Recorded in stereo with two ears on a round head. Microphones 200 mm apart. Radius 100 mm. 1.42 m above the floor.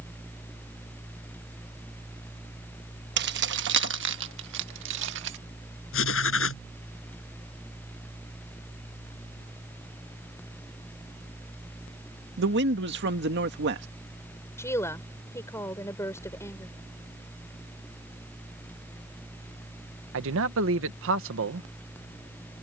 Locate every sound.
3.2 s keys jangling: 50° right (ahead or behind); by 5.4 s 55° right (ahead or behind)
5.9 s writing: 60° left (ahead or behind)
12.4 s a man speaking: 50° right (ahead or behind)
14.6 s a woman speaking: 15° left (ahead or behind)
20.1 s a man speaking: 60° right (ahead or behind)